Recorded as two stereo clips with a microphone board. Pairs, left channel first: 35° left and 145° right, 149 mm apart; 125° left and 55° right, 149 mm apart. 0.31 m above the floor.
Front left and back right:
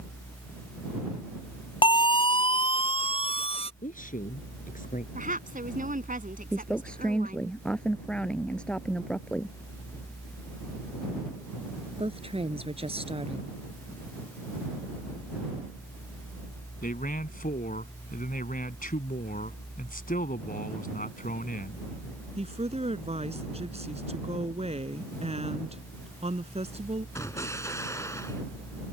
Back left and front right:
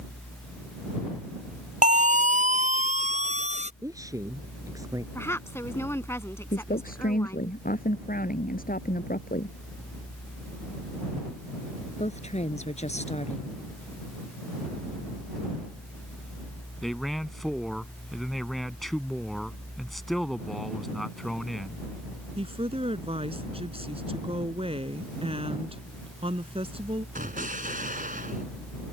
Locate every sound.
1.8 s a siren: 25° right; by 3.7 s 15° right
3.8 s a woman speaking: 10° left
5.2 s a woman speaking: 165° right
6.5 s a woman speaking: 115° left
12.0 s a woman speaking: 165° left
16.8 s a man speaking: 35° left
22.4 s a woman speaking: 105° right
27.1 s an explosion: 35° right